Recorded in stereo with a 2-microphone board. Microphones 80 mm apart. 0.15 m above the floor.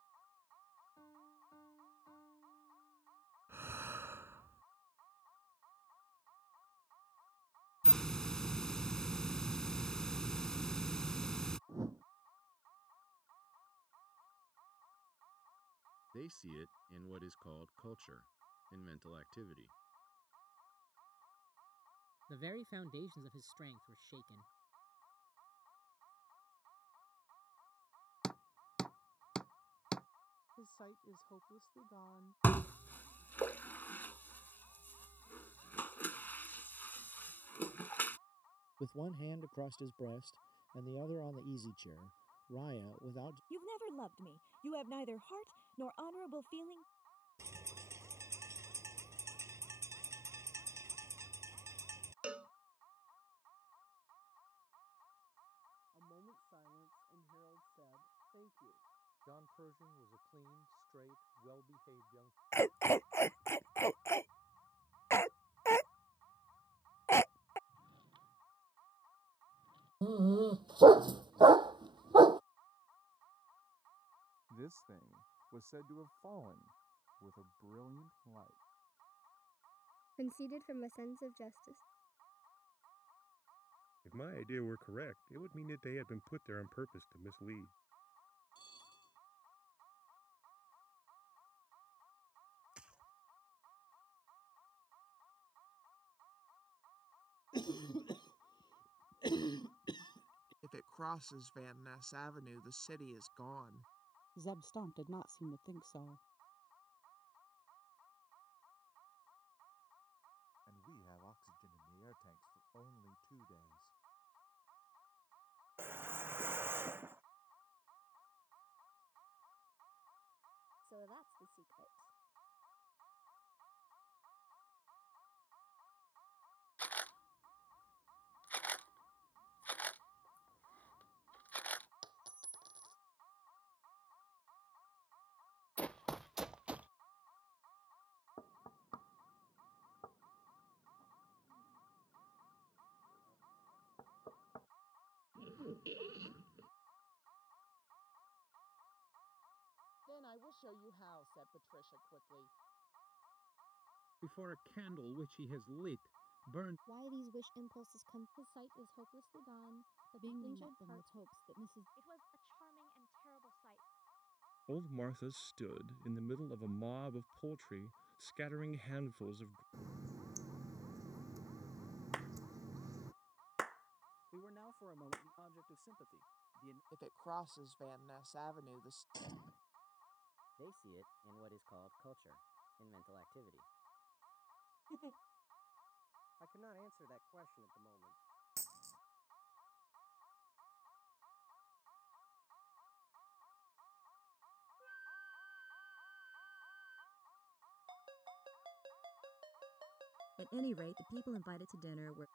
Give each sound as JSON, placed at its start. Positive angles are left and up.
{"t": 1.0, "sound": "a piano", "side_deg": 45}
{"t": 3.5, "sound": "breathing", "side_deg": -30}
{"t": 7.8, "sound": "a hiss", "side_deg": 10}
{"t": 11.7, "sound": "a whoosh", "side_deg": -40}
{"t": 16.1, "sound": "a man speaking", "side_deg": -5}
{"t": 22.3, "sound": "a man speaking", "side_deg": -55}
{"t": 28.2, "sound": "hammering", "side_deg": 10}
{"t": 30.6, "sound": "a woman speaking", "side_deg": 75}
{"t": 32.4, "sound": "dishes clattering", "side_deg": 25}
{"t": 38.8, "sound": "a man speaking", "side_deg": 65}
{"t": 43.5, "sound": "a woman speaking", "side_deg": 25}
{"t": 47.4, "sound": "a bird", "side_deg": -35}
{"t": 52.2, "sound": "a cowbell", "side_deg": -15}
{"t": 55.9, "sound": "a woman speaking", "side_deg": -80}
{"t": 59.3, "sound": "a man speaking", "side_deg": -45}
{"t": 62.5, "sound": "a dog barking", "side_deg": 35}
{"t": 67.7, "sound": "a drawer", "side_deg": -80}
{"t": 70.0, "sound": "a dog barking", "side_deg": -80}
{"t": 74.5, "sound": "a man speaking", "side_deg": -30}
{"t": 80.2, "sound": "a woman speaking", "side_deg": 35}
{"t": 84.0, "sound": "a man speaking", "side_deg": 35}
{"t": 88.5, "sound": "a bell", "side_deg": 65}
{"t": 92.7, "sound": "a splash", "side_deg": -10}
{"t": 97.5, "sound": "a cough", "side_deg": 70}
{"t": 100.6, "sound": "a woman speaking", "side_deg": 5}
{"t": 104.4, "sound": "a woman speaking", "side_deg": 60}
{"t": 110.7, "sound": "a man speaking", "side_deg": 70}
{"t": 115.8, "sound": "a whoosh", "side_deg": -25}
{"t": 120.8, "sound": "a woman speaking", "side_deg": -75}
{"t": 126.8, "sound": "a camera shutter", "side_deg": 20}
{"t": 132.0, "sound": "a dropped coin", "side_deg": -75}
{"t": 135.8, "sound": "running footsteps", "side_deg": 20}
{"t": 138.4, "sound": "knocking", "side_deg": 80}
{"t": 145.3, "sound": "a squeak", "side_deg": -45}
{"t": 150.1, "sound": "a woman speaking", "side_deg": 70}
{"t": 154.2, "sound": "a man speaking", "side_deg": -15}
{"t": 156.9, "sound": "a woman speaking", "side_deg": -55}
{"t": 158.4, "sound": "a woman speaking", "side_deg": -75}
{"t": 160.2, "sound": "a woman speaking", "side_deg": -70}
{"t": 162.0, "sound": "a woman speaking", "side_deg": 10}
{"t": 164.7, "sound": "a man speaking", "side_deg": 0}
{"t": 169.7, "sound": "a running tap", "side_deg": -45}
{"t": 172.1, "sound": "a clap", "side_deg": 0}
{"t": 174.3, "sound": "a man speaking", "side_deg": 0}
{"t": 176.9, "sound": "a woman speaking", "side_deg": -5}
{"t": 179.1, "sound": "a gunshot", "side_deg": 60}
{"t": 180.6, "sound": "a man speaking", "side_deg": -60}
{"t": 184.9, "sound": "a giggle", "side_deg": 35}
{"t": 186.4, "sound": "a man speaking", "side_deg": -30}
{"t": 188.6, "sound": "a dropped coin", "side_deg": -35}
{"t": 194.8, "sound": "a flute", "side_deg": -10}
{"t": 197.9, "sound": "a ringtone", "side_deg": -80}
{"t": 200.4, "sound": "a woman speaking", "side_deg": 40}